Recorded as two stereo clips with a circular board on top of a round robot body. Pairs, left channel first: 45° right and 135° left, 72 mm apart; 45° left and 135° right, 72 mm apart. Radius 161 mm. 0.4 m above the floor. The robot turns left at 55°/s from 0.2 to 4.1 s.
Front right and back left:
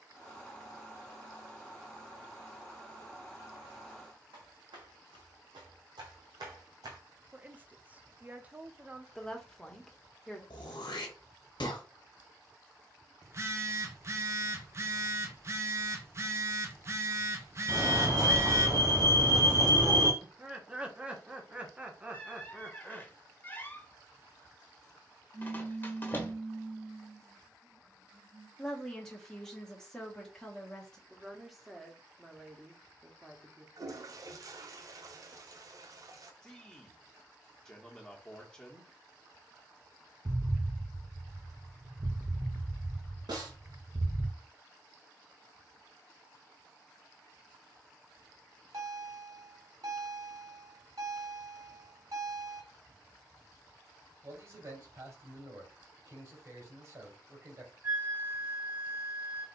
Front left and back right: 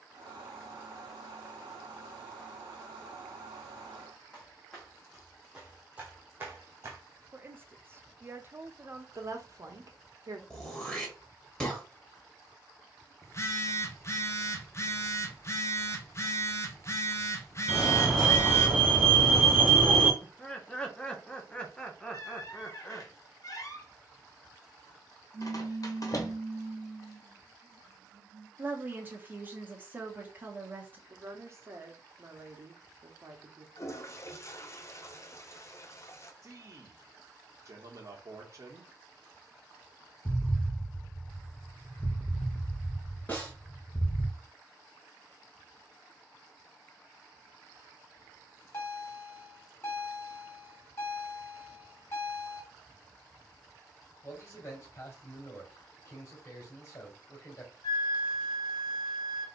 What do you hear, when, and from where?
4.3 s footsteps: 125° left, 1.8 m; by 7.0 s 170° left, 1.5 m
7.3 s a woman speaking: 170° right, 0.9 m
9.2 s a woman speaking: 125° right, 1.3 m
10.5 s throat clearing: 35° right, 1.4 m
13.2 s a phone buzzing: 90° left, 0.9 m
17.7 s a fire alarm: 145° left, 3 m
20.2 s laughter: 95° left, 1.3 m
22.1 s a squeak: 15° left, 1.3 m
25.3 s a pop: 170° right, 1.2 m
28.6 s a woman speaking: 120° right, 1.3 m
31.1 s a woman speaking: 140° right, 1.3 m
33.8 s a toilet flushing: 95° left, 0.6 m
36.4 s a man speaking: 120° right, 1.3 m
40.2 s an explosion: 80° left, 0.9 m
43.3 s a snare drum: 115° left, 1.7 m
48.2 s a bell: 100° left, 2.0 m
54.2 s a man speaking: 95° left, 2.5 m
57.8 s a flute: 65° left, 0.8 m